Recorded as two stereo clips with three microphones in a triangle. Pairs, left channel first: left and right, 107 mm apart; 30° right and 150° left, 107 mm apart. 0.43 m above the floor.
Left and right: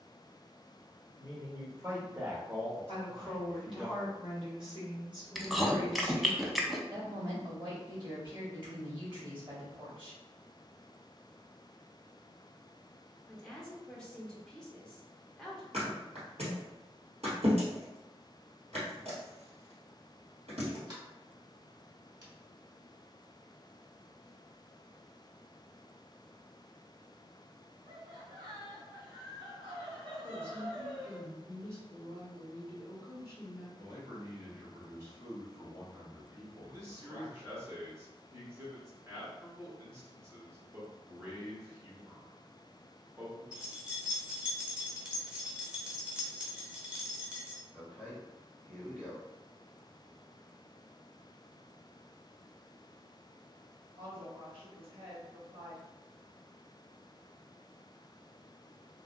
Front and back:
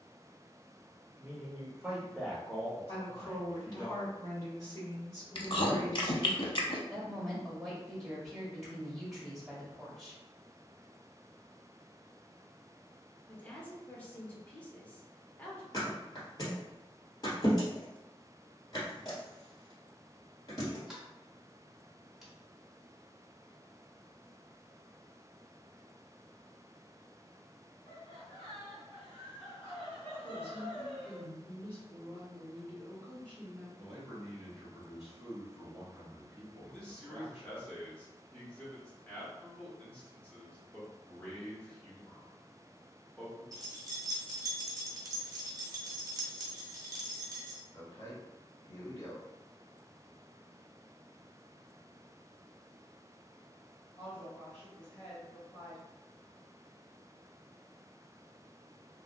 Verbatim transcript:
Meaning you fight back all the I will time. forward to heart-rending scenes with encouraged spirit. At that moment, a white figure appeared between the yew trees by the porch. But as it burst into pieces, out Labor needed to produce food for one hundred people. In this series of essays, he exhibits admirable instances of grave humor. Focus. Okay, here we go. Abdul-Haq shook his head and replied,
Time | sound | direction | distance
1.2 | a man speaking | 135° right | 1.3 m
2.9 | a woman speaking | 70° right | 2.0 m
5.3 | chewing | straight ahead | 0.5 m
6.9 | a woman speaking | 115° right | 1.7 m
13.3 | a woman speaking | 15° left | 0.8 m
15.7 | a thud | 80° right | 1.8 m
20.9 | a sliding door | 120° right | 1.0 m
27.9 | laughter | 100° right | 1.5 m
30.2 | a woman speaking | 75° right | 1.5 m
33.8 | a man speaking | 125° right | 1.6 m
36.6 | a man speaking | 85° right | 1.1 m
43.5 | keys jangling | 165° right | 0.7 m
47.7 | a man speaking | 15° right | 1.7 m
54.0 | a woman speaking | 105° right | 1.5 m